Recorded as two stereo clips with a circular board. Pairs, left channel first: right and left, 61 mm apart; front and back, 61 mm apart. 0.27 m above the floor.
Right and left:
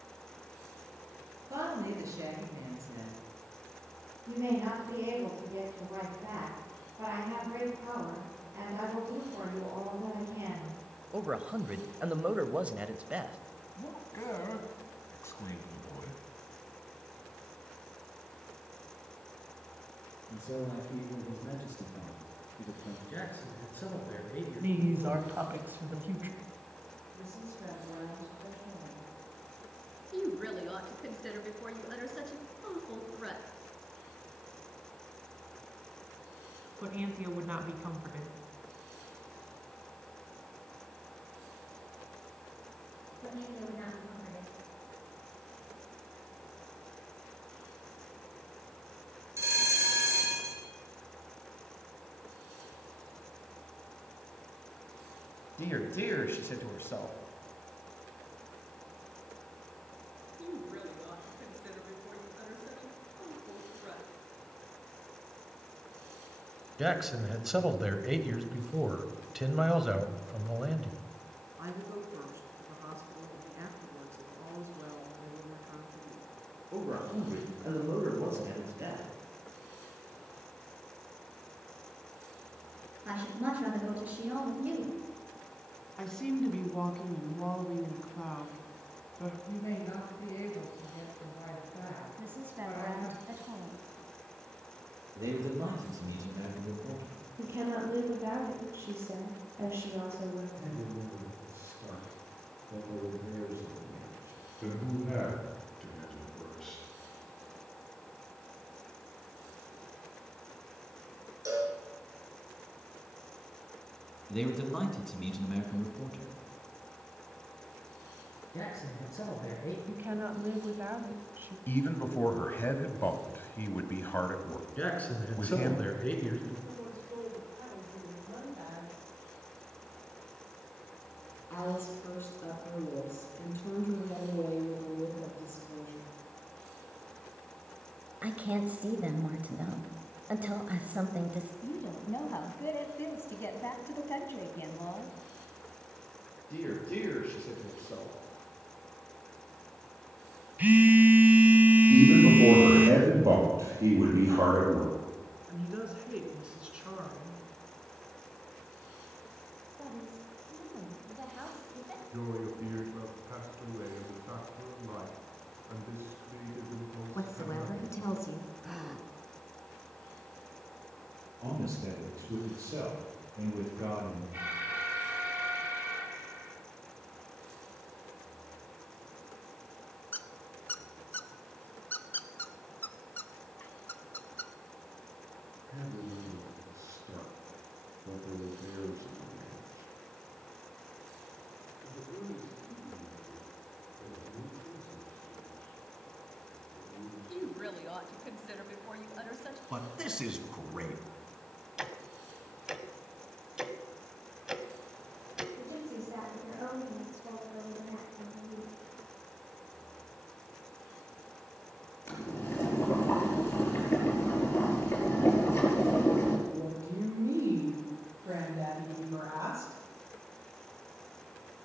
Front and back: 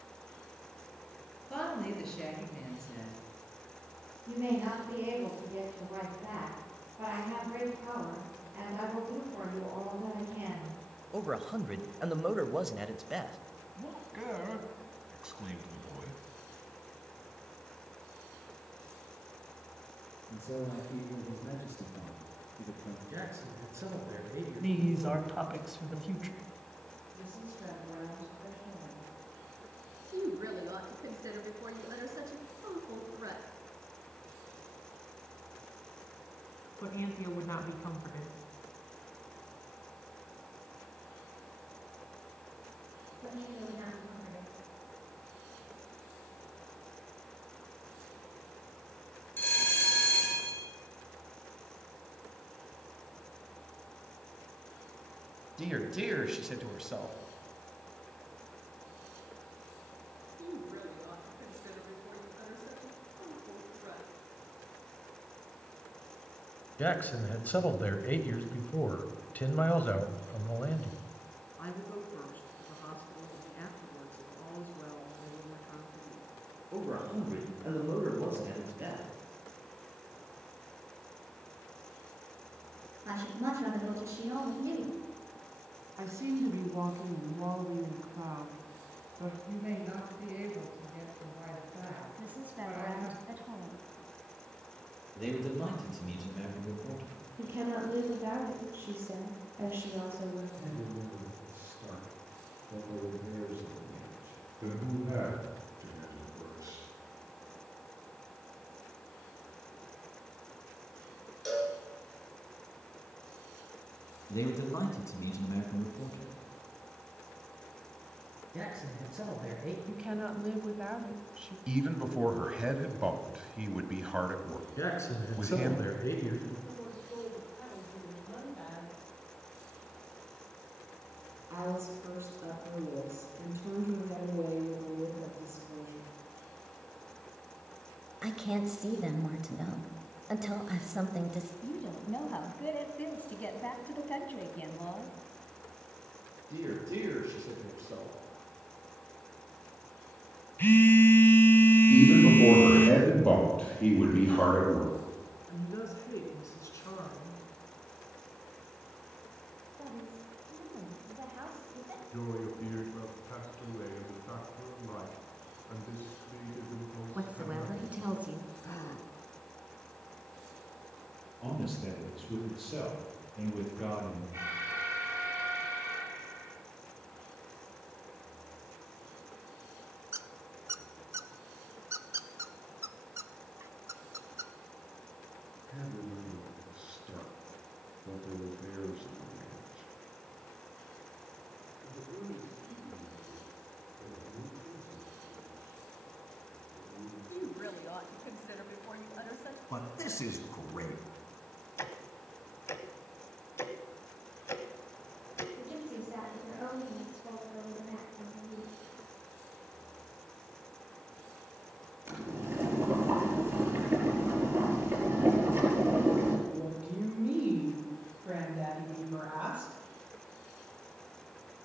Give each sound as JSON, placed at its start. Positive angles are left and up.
{"t": 1.5, "sound": "a woman speaking", "azimuth_deg": 80, "distance_m": 5.0}
{"t": 4.3, "sound": "a woman speaking", "azimuth_deg": 125, "distance_m": 7.5}
{"t": 11.1, "sound": "a man speaking", "azimuth_deg": 110, "distance_m": 1.0}
{"t": 13.8, "sound": "a man speaking", "azimuth_deg": -105, "distance_m": 2.0}
{"t": 20.3, "sound": "a man speaking", "azimuth_deg": -50, "distance_m": 4.0}
{"t": 23.1, "sound": "a man speaking", "azimuth_deg": -145, "distance_m": 4.0}
{"t": 24.6, "sound": "a woman speaking", "azimuth_deg": 100, "distance_m": 1.8}
{"t": 27.1, "sound": "a woman speaking", "azimuth_deg": 125, "distance_m": 5.5}
{"t": 30.1, "sound": "a woman speaking", "azimuth_deg": 180, "distance_m": 3.0}
{"t": 36.8, "sound": "a woman speaking", "azimuth_deg": 30, "distance_m": 2.5}
{"t": 43.2, "sound": "a woman speaking", "azimuth_deg": -155, "distance_m": 4.5}
{"t": 49.4, "sound": "a bell", "azimuth_deg": 55, "distance_m": 5.5}
{"t": 55.6, "sound": "a man speaking", "azimuth_deg": -100, "distance_m": 1.9}
{"t": 60.4, "sound": "a woman speaking", "azimuth_deg": 155, "distance_m": 3.5}
{"t": 66.8, "sound": "a man speaking", "azimuth_deg": 10, "distance_m": 1.3}
{"t": 71.6, "sound": "a woman speaking", "azimuth_deg": 55, "distance_m": 3.0}
{"t": 76.7, "sound": "a man speaking", "azimuth_deg": 130, "distance_m": 6.0}
{"t": 83.0, "sound": "a woman speaking", "azimuth_deg": 150, "distance_m": 6.0}
{"t": 86.0, "sound": "a woman speaking", "azimuth_deg": -170, "distance_m": 2.5}
{"t": 89.5, "sound": "a woman speaking", "azimuth_deg": -115, "distance_m": 5.0}
{"t": 92.2, "sound": "a woman speaking", "azimuth_deg": 130, "distance_m": 1.7}
{"t": 95.2, "sound": "a man speaking", "azimuth_deg": 95, "distance_m": 5.0}
{"t": 97.4, "sound": "a woman speaking", "azimuth_deg": 130, "distance_m": 5.5}
{"t": 100.6, "sound": "a man speaking", "azimuth_deg": 130, "distance_m": 8.5}
{"t": 104.6, "sound": "a man speaking", "azimuth_deg": -170, "distance_m": 7.0}
{"t": 111.5, "sound": "a cowbell", "azimuth_deg": 90, "distance_m": 5.0}
{"t": 114.3, "sound": "a man speaking", "azimuth_deg": -10, "distance_m": 3.0}
{"t": 118.5, "sound": "a man speaking", "azimuth_deg": -120, "distance_m": 4.0}
{"t": 119.9, "sound": "a woman speaking", "azimuth_deg": 110, "distance_m": 1.6}
{"t": 121.7, "sound": "a man speaking", "azimuth_deg": -115, "distance_m": 1.7}
{"t": 124.8, "sound": "a man speaking", "azimuth_deg": -30, "distance_m": 3.5}
{"t": 126.7, "sound": "a woman speaking", "azimuth_deg": 75, "distance_m": 8.5}
{"t": 131.5, "sound": "a woman speaking", "azimuth_deg": -140, "distance_m": 7.5}
{"t": 138.2, "sound": "a woman speaking", "azimuth_deg": 105, "distance_m": 1.1}
{"t": 141.6, "sound": "a woman speaking", "azimuth_deg": -55, "distance_m": 2.0}
{"t": 146.5, "sound": "a man speaking", "azimuth_deg": -155, "distance_m": 6.0}
{"t": 150.6, "sound": "a phone buzzing", "azimuth_deg": 40, "distance_m": 1.3}
{"t": 151.9, "sound": "a man speaking", "azimuth_deg": 70, "distance_m": 6.5}
{"t": 155.5, "sound": "a woman speaking", "azimuth_deg": 20, "distance_m": 3.5}
{"t": 159.8, "sound": "a woman speaking", "azimuth_deg": 165, "distance_m": 1.7}
{"t": 162.1, "sound": "a man speaking", "azimuth_deg": 50, "distance_m": 3.0}
{"t": 167.2, "sound": "a woman speaking", "azimuth_deg": -115, "distance_m": 3.0}
{"t": 168.6, "sound": "a gasp", "azimuth_deg": 5, "distance_m": 1.2}
{"t": 171.4, "sound": "a man speaking", "azimuth_deg": 95, "distance_m": 7.5}
{"t": 174.3, "sound": "an alarm", "azimuth_deg": 140, "distance_m": 7.0}
{"t": 180.1, "sound": "a squeak", "azimuth_deg": -145, "distance_m": 0.5}
{"t": 185.7, "sound": "a man speaking", "azimuth_deg": 110, "distance_m": 4.0}
{"t": 191.8, "sound": "a man speaking", "azimuth_deg": -145, "distance_m": 8.0}
{"t": 197.3, "sound": "a woman speaking", "azimuth_deg": -5, "distance_m": 1.7}
{"t": 199.7, "sound": "a man speaking", "azimuth_deg": 15, "distance_m": 1.9}
{"t": 201.8, "sound": "ticking", "azimuth_deg": 15, "distance_m": 1.0}
{"t": 205.6, "sound": "a woman speaking", "azimuth_deg": 115, "distance_m": 8.5}
{"t": 212.1, "sound": "boiling", "azimuth_deg": -135, "distance_m": 6.0}
{"t": 216.5, "sound": "a woman speaking", "azimuth_deg": 115, "distance_m": 8.5}